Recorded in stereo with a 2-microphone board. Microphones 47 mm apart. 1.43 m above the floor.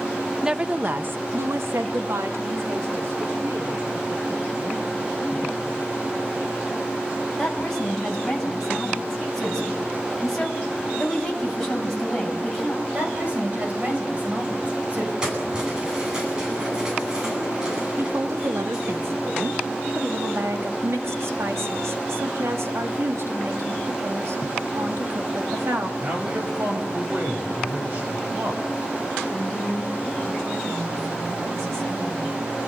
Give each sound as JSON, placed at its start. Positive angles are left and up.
{"t": 0.4, "sound": "a woman speaking", "side_deg": -15, "distance_m": 1.2}
{"t": 7.4, "sound": "a woman speaking", "side_deg": 10, "distance_m": 8.5}
{"t": 12.9, "sound": "a woman speaking", "side_deg": -35, "distance_m": 7.5}
{"t": 15.2, "sound": "keys jangling", "side_deg": -15, "distance_m": 9.5}
{"t": 18.0, "sound": "a woman speaking", "side_deg": -70, "distance_m": 1.7}
{"t": 19.9, "sound": "a woman speaking", "side_deg": -75, "distance_m": 3.0}
{"t": 26.0, "sound": "a man speaking", "side_deg": -35, "distance_m": 7.5}
{"t": 29.3, "sound": "a woman speaking", "side_deg": 15, "distance_m": 8.0}